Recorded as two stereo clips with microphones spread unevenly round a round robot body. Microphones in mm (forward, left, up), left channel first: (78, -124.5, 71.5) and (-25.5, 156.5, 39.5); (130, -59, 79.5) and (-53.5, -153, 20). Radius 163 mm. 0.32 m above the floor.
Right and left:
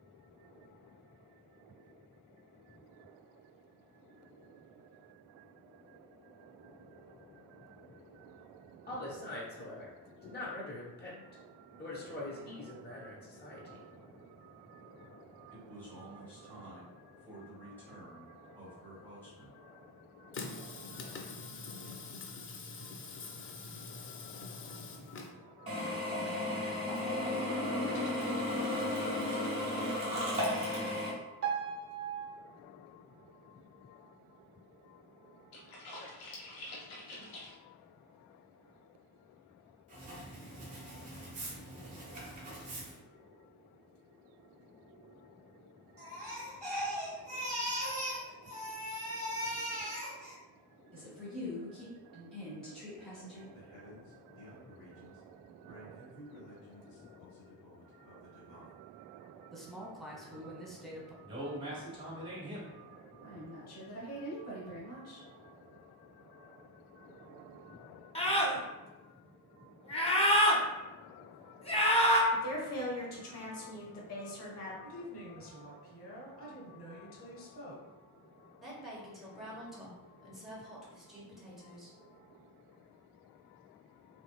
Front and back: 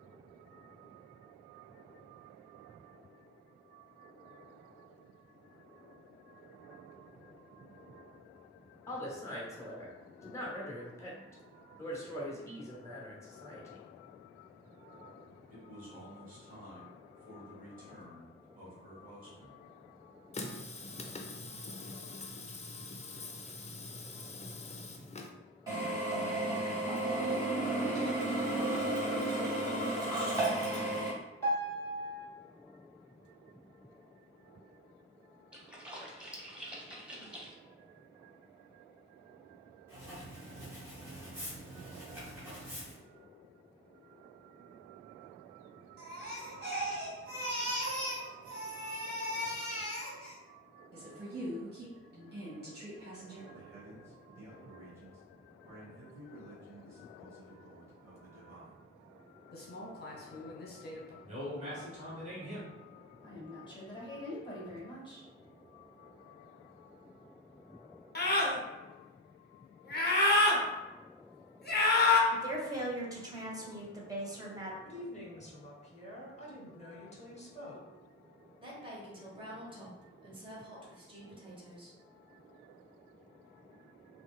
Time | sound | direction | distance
8.9 | a woman speaking | 70° right | 1.0 m
15.5 | a man speaking | 155° right | 1.7 m
20.3 | a running tap | 40° right | 0.6 m
25.7 | a drill | 165° left | 1.9 m
31.4 | a piano | 120° left | 0.9 m
35.5 | a splash | 75° right | 1.1 m
39.9 | writing | 155° left | 1.4 m
46.0 | a baby crying | 175° right | 2.0 m
50.9 | a woman speaking | 160° right | 1.9 m
53.5 | a man speaking | 85° right | 1.6 m
59.5 | a man speaking | 30° left | 1.0 m
61.2 | a man speaking | 175° left | 1.9 m
63.2 | a woman speaking | 50° right | 1.4 m
68.2 | a scream | 5° right | 1.0 m
72.3 | a woman speaking | 95° right | 1.5 m
74.8 | a woman speaking | 40° right | 1.4 m
78.6 | a woman speaking | 170° right | 1.1 m